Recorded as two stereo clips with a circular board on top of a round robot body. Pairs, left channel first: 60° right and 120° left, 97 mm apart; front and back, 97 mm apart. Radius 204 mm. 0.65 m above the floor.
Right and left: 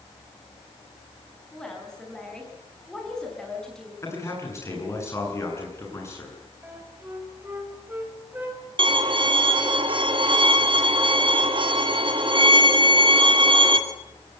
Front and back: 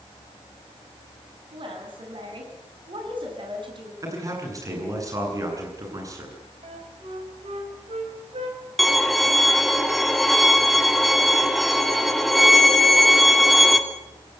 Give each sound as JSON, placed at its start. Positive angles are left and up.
{"t": 1.5, "sound": "a woman speaking", "azimuth_deg": -145, "distance_m": 7.0}
{"t": 4.0, "sound": "a man speaking", "azimuth_deg": -125, "distance_m": 8.5}
{"t": 6.6, "sound": "a flute", "azimuth_deg": -170, "distance_m": 4.5}
{"t": 8.8, "sound": "a violin", "azimuth_deg": 90, "distance_m": 3.0}